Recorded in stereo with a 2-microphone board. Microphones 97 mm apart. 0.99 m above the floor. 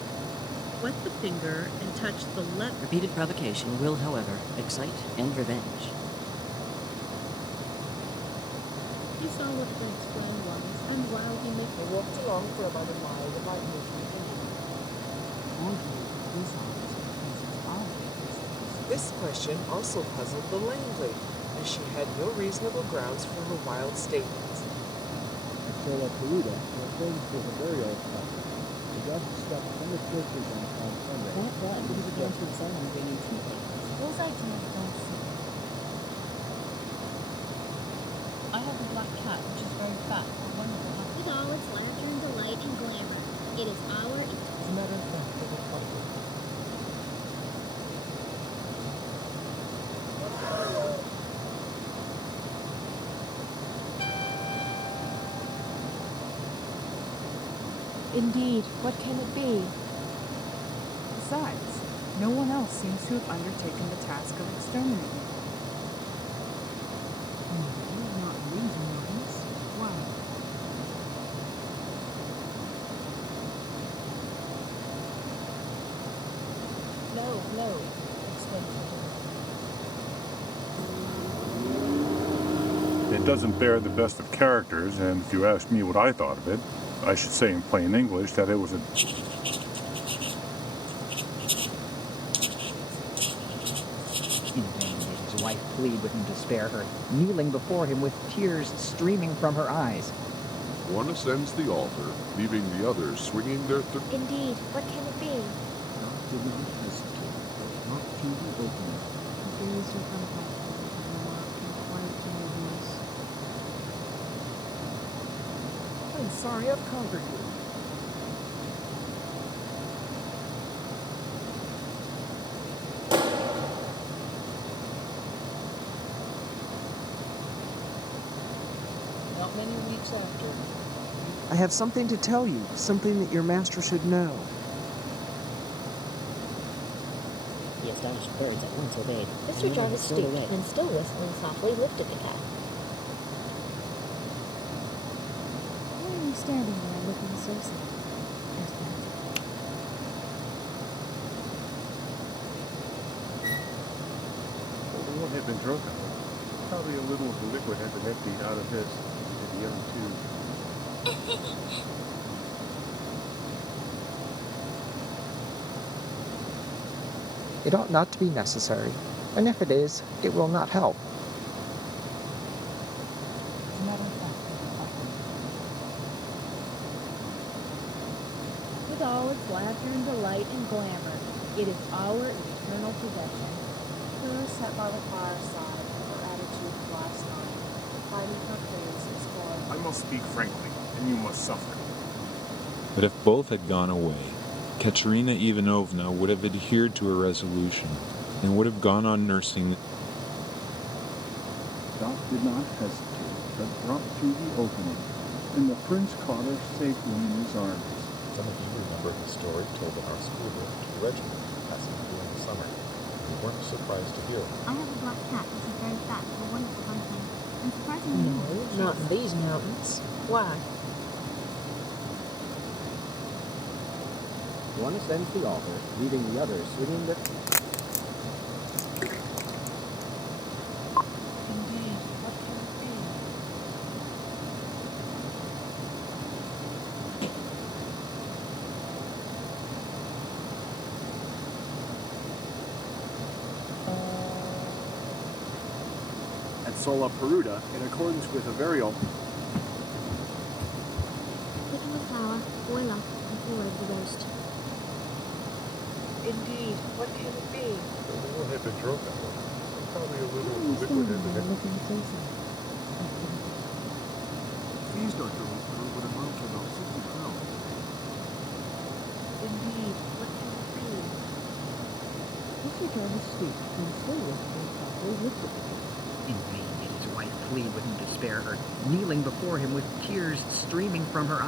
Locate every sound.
0.8 s a woman speaking: 5° right (ahead or behind)
2.8 s a man speaking: centre (ahead or behind)
9.2 s a woman speaking: 65° left (ahead or behind)
11.8 s a woman speaking: 80° left
15.6 s a woman speaking: 70° left (ahead or behind)
18.9 s a woman speaking: centre (ahead or behind)
25.6 s a man speaking: 40° right (ahead or behind)
31.3 s a woman speaking: 90° left
34.0 s a woman speaking: 55° right (ahead or behind)
38.5 s a woman speaking: 70° right (ahead or behind)
41.1 s a woman speaking: 70° left (ahead or behind)
44.6 s a woman speaking: 80° right
50.2 s breathing: 25° right (ahead or behind)
54.0 s a trumpet: 75° left (ahead or behind)
58.1 s a woman speaking: 60° right (ahead or behind)
61.2 s a woman speaking: 25° left (ahead or behind)
67.5 s a woman speaking: 80° right
77.1 s a woman speaking: 85° right
80.8 s a microwave: 60° right (ahead or behind)
83.1 s a man speaking: 30° right (ahead or behind)
89.0 s writing: 65° right (ahead or behind)
94.5 s a man speaking: 10° left (ahead or behind)
100.9 s a man speaking: 5° left (ahead or behind)
104.1 s a woman speaking: centre (ahead or behind)
106.0 s a man speaking: 80° right
109.4 s a woman speaking: 35° right (ahead or behind)
116.1 s a man speaking: 25° left (ahead or behind)
123.1 s a clap: 55° right (ahead or behind)
129.3 s a woman speaking: 85° left
131.5 s a woman speaking: 35° right (ahead or behind)
137.8 s a man speaking: 60° left (ahead or behind)
139.5 s a woman speaking: 85° left
146.0 s a woman speaking: 30° left (ahead or behind)
149.3 s a finger snap: 80° left
153.4 s a squeak: 40° right (ahead or behind)
154.9 s a man speaking: 45° right (ahead or behind)
161.1 s a giggle: 65° left (ahead or behind)
167.7 s a man speaking: 40° right (ahead or behind)
173.7 s a woman speaking: 85° right
178.9 s a woman speaking: 70° right (ahead or behind)
184.2 s a woman speaking: 55° right (ahead or behind)
189.7 s a man speaking: 30° left (ahead or behind)
193.0 s a man speaking: 70° left (ahead or behind)
202.0 s a man speaking: 10° left (ahead or behind)
208.3 s a man speaking: 65° left (ahead or behind)
214.7 s a woman speaking: 20° left (ahead or behind)
218.1 s a woman speaking: 55° left (ahead or behind)
224.8 s a man speaking: 55° right (ahead or behind)
227.2 s a crack: 30° left (ahead or behind)
231.4 s a woman speaking: 75° left (ahead or behind)
237.2 s a thud: 75° left (ahead or behind)
243.9 s a guitar: 70° left (ahead or behind)
246.7 s a man speaking: 25° right (ahead or behind)
249.0 s a cupboard door: 20° left (ahead or behind)
251.7 s a woman speaking: 50° left (ahead or behind)
256.2 s a woman speaking: 10° left (ahead or behind)
258.1 s a man speaking: 15° right (ahead or behind)
260.4 s a woman speaking: 45° left (ahead or behind)
264.8 s a man speaking: centre (ahead or behind)
269.4 s a woman speaking: centre (ahead or behind)
272.6 s a woman speaking: 65° left (ahead or behind)
276.3 s a man speaking: 15° right (ahead or behind)